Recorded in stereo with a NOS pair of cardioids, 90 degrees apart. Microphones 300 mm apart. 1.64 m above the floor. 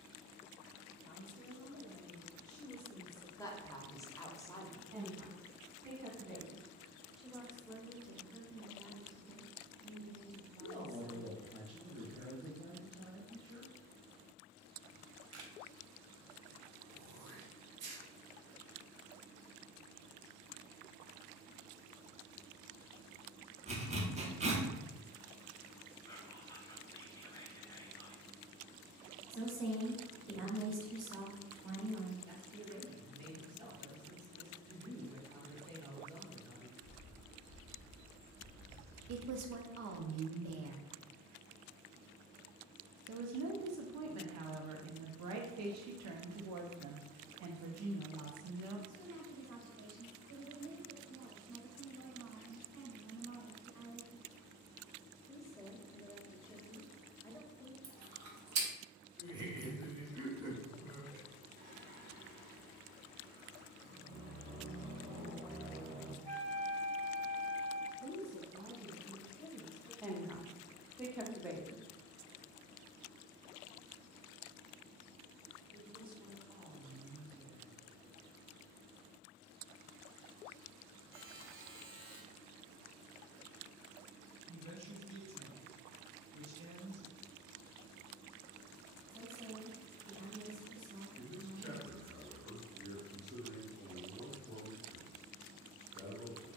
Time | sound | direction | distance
1.0 | a woman speaking | 70° left | 1.1 m
3.4 | a woman speaking | 10° left | 0.7 m
4.9 | a woman speaking | 25° right | 1.3 m
7.2 | a woman speaking | straight ahead | 0.8 m
10.6 | a man speaking | 50° right | 0.8 m
14.9 | a camera shutter | 55° right | 0.6 m
16.9 | throat clearing | 55° right | 0.6 m
23.7 | a zipper | 25° right | 0.7 m
26.1 | whispering | 10° left | 0.9 m
29.3 | a woman speaking | 45° right | 1.1 m
32.2 | a man speaking | 40° right | 0.9 m
36.8 | a bird | 35° right | 0.7 m
39.1 | a woman speaking | 55° right | 0.6 m
43.1 | a woman speaking | 60° right | 0.5 m
48.9 | a woman speaking | 60° right | 1.0 m
55.3 | a woman speaking | 10° left | 0.6 m
57.8 | chewing | 60° right | 0.7 m
59.2 | laughter | 15° right | 0.9 m
61.6 | singing | 35° right | 0.8 m
66.2 | a flute | 25° right | 0.5 m
68.0 | a woman speaking | 25° right | 1.3 m
70.0 | a woman speaking | 5° right | 0.6 m
75.7 | a woman speaking | 15° right | 1.2 m
81.1 | a buzzer | 45° right | 0.9 m
84.5 | a man speaking | 20° right | 1.3 m
89.1 | a woman speaking | 25° right | 1.2 m
91.2 | a man speaking | 15° right | 1.1 m